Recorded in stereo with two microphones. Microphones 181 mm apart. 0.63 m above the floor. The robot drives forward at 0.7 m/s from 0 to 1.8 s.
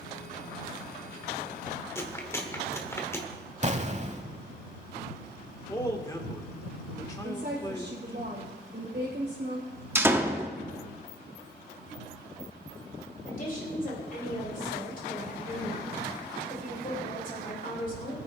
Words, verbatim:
All gathered in the child's place. She belonged in the baking smoke. Additions of any other sort are every month. If you feel that it's on your father's own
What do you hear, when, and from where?
1.9 s chewing: 15° left (ahead or behind), 1.4 m
3.6 s an explosion: 40° right (ahead or behind), 0.8 m
5.7 s a man speaking: 20° left (ahead or behind), 2.0 m
7.2 s a woman speaking: 65° right (ahead or behind), 2 m
9.9 s a door slam: 15° right (ahead or behind), 1.0 m
13.3 s a woman speaking: 50° left (ahead or behind), 3.5 m